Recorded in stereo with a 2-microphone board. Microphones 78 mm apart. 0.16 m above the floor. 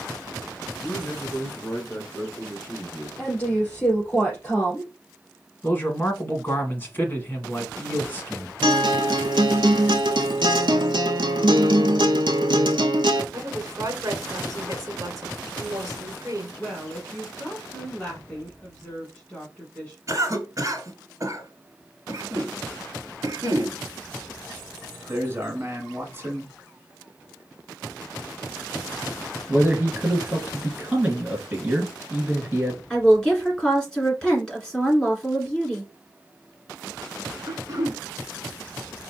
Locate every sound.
0.8 s a man speaking: 30° left (ahead or behind), 1.2 m; by 3.1 s 15° left (ahead or behind), 3 m
3.2 s a woman speaking: 20° left (ahead or behind), 2.5 m
5.6 s a man speaking: 25° left (ahead or behind), 1.1 m
8.6 s a guitar: 80° right, 0.6 m
13.3 s a woman speaking: 45° right (ahead or behind), 1.4 m
16.6 s a woman speaking: 15° left (ahead or behind), 1.4 m
20.1 s a cough: 40° right (ahead or behind), 1.5 m
25.1 s a man speaking: 30° right (ahead or behind), 1.4 m
29.5 s a man speaking: 10° right (ahead or behind), 1.9 m
32.9 s a woman speaking: 10° left (ahead or behind), 2 m
37.5 s throat clearing: 45° right (ahead or behind), 0.9 m